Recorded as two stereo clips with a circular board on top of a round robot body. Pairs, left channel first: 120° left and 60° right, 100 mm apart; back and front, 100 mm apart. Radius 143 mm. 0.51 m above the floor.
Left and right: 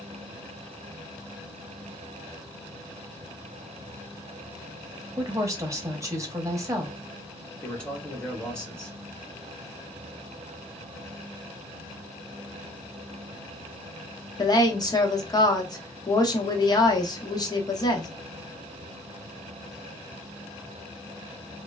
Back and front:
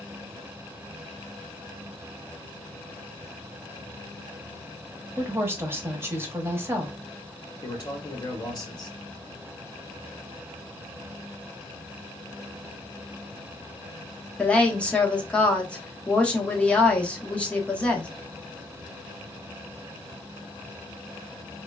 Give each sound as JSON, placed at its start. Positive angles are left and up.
{"t": 5.2, "sound": "a woman speaking", "azimuth_deg": -40, "distance_m": 1.1}
{"t": 7.6, "sound": "a man speaking", "azimuth_deg": -165, "distance_m": 1.6}
{"t": 14.4, "sound": "a woman speaking", "azimuth_deg": 110, "distance_m": 1.1}